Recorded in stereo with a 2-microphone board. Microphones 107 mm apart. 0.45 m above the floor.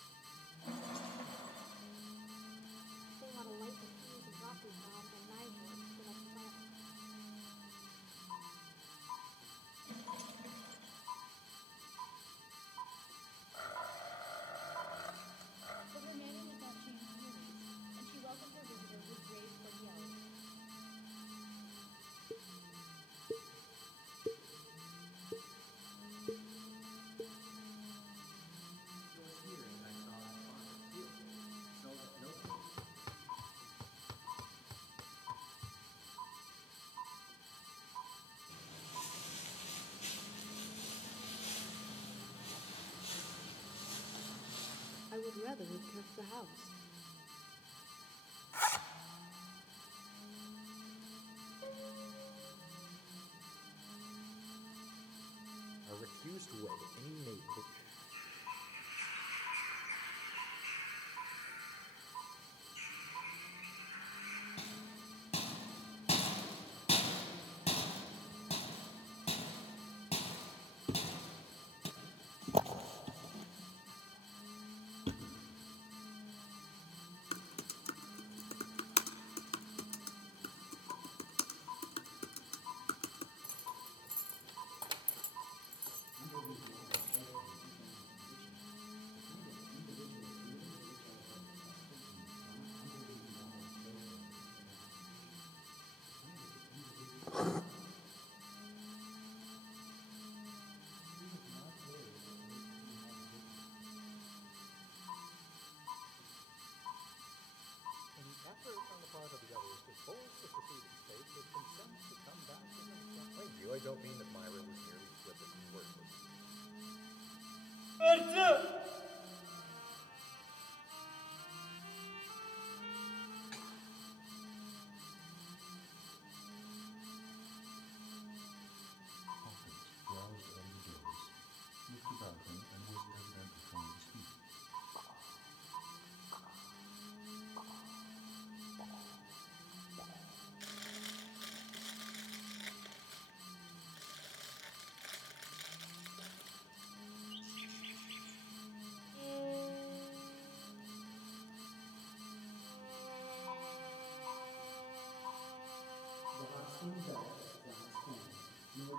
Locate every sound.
0.6 s a rattle: 50° left (ahead or behind), 7 m
3.2 s a woman speaking: 20° right (ahead or behind), 1.5 m
9.8 s a rattle: 80° right, 1.5 m
13.5 s a blender: 35° left (ahead or behind), 1.7 m
15.9 s a woman speaking: 65° right (ahead or behind), 1.7 m
22.3 s a pop: 30° right (ahead or behind), 0.8 m
29.1 s a man speaking: 30° left (ahead or behind), 5 m
32.4 s hammering: 40° right (ahead or behind), 1.2 m
38.5 s footsteps: 85° left, 5 m; by 45.0 s 45° left (ahead or behind), 5 m
45.1 s a woman speaking: 5° right (ahead or behind), 0.9 m
48.5 s a zipper: 20° left (ahead or behind), 1.0 m
51.6 s a piano: 50° left (ahead or behind), 0.7 m
55.9 s a man speaking: 30° right (ahead or behind), 1.0 m
57.7 s a bird: 75° left (ahead or behind), 8.5 m
64.6 s a rattle: 70° left (ahead or behind), 3.5 m
70.9 s a thud: 65° right (ahead or behind), 1.8 m
77.3 s typing on a keyboard: 65° left (ahead or behind), 0.7 m
83.4 s keys jangling: 45° right (ahead or behind), 1.0 m
86.2 s a man speaking: 80° left, 7.5 m
92.8 s a man speaking: 50° left (ahead or behind), 10 m
97.2 s writing: 5° left (ahead or behind), 0.7 m
101.2 s a man speaking: 45° left (ahead or behind), 2.5 m
108.2 s a man speaking: 40° right (ahead or behind), 1.1 m
113.3 s a man speaking: 25° right (ahead or behind), 1.2 m
118.0 s a scream: 10° right (ahead or behind), 1.9 m
119.4 s a trumpet: 75° right (ahead or behind), 1.9 m
123.5 s a snare drum: 5° left (ahead or behind), 5 m
129.4 s a man speaking: 65° left (ahead or behind), 1.9 m
134.9 s a pop: 80° left, 3 m
140.6 s chewing: centre (ahead or behind), 2 m
147.3 s a bird: 55° left (ahead or behind), 4.5 m
149.1 s a violin: 85° left, 4 m
152.6 s a violin: 65° right (ahead or behind), 1.8 m
156.3 s a man speaking: 75° left (ahead or behind), 6 m